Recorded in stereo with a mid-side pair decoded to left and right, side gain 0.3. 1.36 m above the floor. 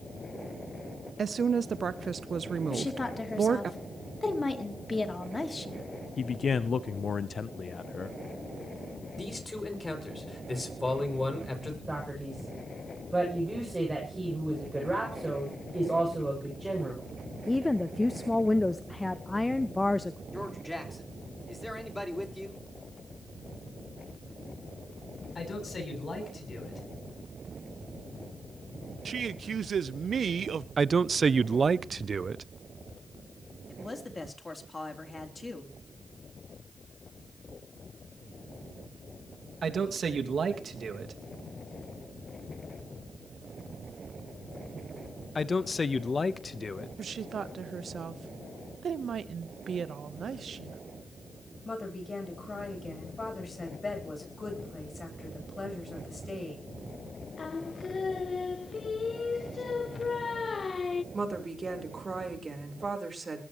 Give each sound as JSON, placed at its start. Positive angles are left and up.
{"t": 1.2, "sound": "a woman speaking", "azimuth_deg": -60, "distance_m": 0.8}
{"t": 2.7, "sound": "a woman speaking", "azimuth_deg": 35, "distance_m": 3.0}
{"t": 6.2, "sound": "a man speaking", "azimuth_deg": 60, "distance_m": 0.7}
{"t": 9.2, "sound": "a man speaking", "azimuth_deg": 30, "distance_m": 6.5}
{"t": 11.9, "sound": "a man speaking", "azimuth_deg": -20, "distance_m": 8.0}
{"t": 17.5, "sound": "a woman speaking", "azimuth_deg": 20, "distance_m": 0.9}
{"t": 20.3, "sound": "a man speaking", "azimuth_deg": 10, "distance_m": 4.5}
{"t": 25.4, "sound": "a man speaking", "azimuth_deg": 55, "distance_m": 9.0}
{"t": 29.1, "sound": "a man speaking", "azimuth_deg": -65, "distance_m": 0.7}
{"t": 30.8, "sound": "a man speaking", "azimuth_deg": -50, "distance_m": 0.6}
{"t": 33.7, "sound": "a man speaking", "azimuth_deg": 35, "distance_m": 3.5}
{"t": 39.6, "sound": "a man speaking", "azimuth_deg": -65, "distance_m": 2.5}
{"t": 45.4, "sound": "a man speaking", "azimuth_deg": 45, "distance_m": 1.0}
{"t": 47.0, "sound": "a woman speaking", "azimuth_deg": -65, "distance_m": 1.1}
{"t": 51.6, "sound": "a woman speaking", "azimuth_deg": 40, "distance_m": 10.0}
{"t": 57.4, "sound": "singing", "azimuth_deg": 50, "distance_m": 0.7}
{"t": 61.1, "sound": "a woman speaking", "azimuth_deg": -40, "distance_m": 4.5}